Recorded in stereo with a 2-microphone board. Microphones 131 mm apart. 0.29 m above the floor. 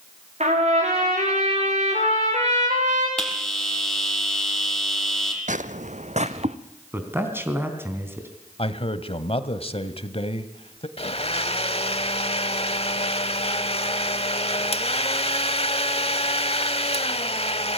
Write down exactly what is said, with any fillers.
I heard your mother say today that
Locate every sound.
0.4 s a trumpet: 60° right (ahead or behind), 8.5 m
3.2 s a bell: 5° left (ahead or behind), 5 m
5.5 s footsteps: 75° right (ahead or behind), 0.8 m; by 6.6 s 55° right (ahead or behind), 1.8 m
6.9 s a man speaking: 15° right (ahead or behind), 3 m
8.6 s a man speaking: 45° left (ahead or behind), 1.6 m
11.0 s a blender: 50° left (ahead or behind), 0.9 m